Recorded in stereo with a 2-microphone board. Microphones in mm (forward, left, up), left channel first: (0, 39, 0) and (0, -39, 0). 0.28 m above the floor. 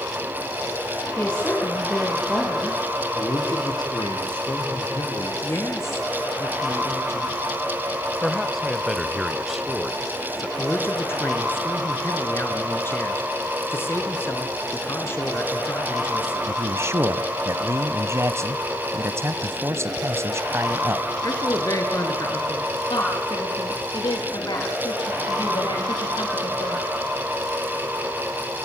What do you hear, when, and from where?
1.2 s a woman speaking: 10° left (ahead or behind), 9 m
3.1 s a man speaking: 60° left (ahead or behind), 6.5 m
5.4 s a woman speaking: 35° left (ahead or behind), 4 m
8.2 s a man speaking: 5° right (ahead or behind), 1.0 m
10.6 s a man speaking: 30° left (ahead or behind), 4 m
16.5 s a man speaking: 35° right (ahead or behind), 1.5 m
21.2 s a man speaking: 45° left (ahead or behind), 4 m
22.9 s a woman speaking: 80° left, 8 m